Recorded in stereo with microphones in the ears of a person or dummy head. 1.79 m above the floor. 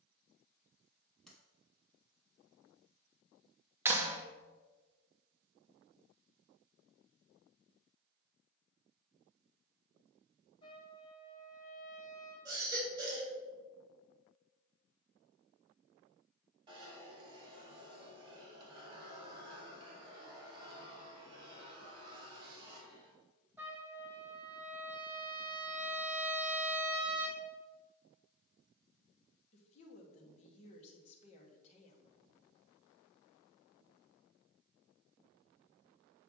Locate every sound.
1.3 s a sliding door: 5° left (ahead or behind), 2.0 m
3.9 s a clap: 10° right (ahead or behind), 1.0 m
10.6 s a trumpet: 25° left (ahead or behind), 1.6 m
12.4 s a baby crying: 20° right (ahead or behind), 4 m
16.7 s a zipper: 25° right (ahead or behind), 2 m
23.6 s a trumpet: 10° right (ahead or behind), 1.3 m
29.5 s a woman speaking: 40° left (ahead or behind), 1.6 m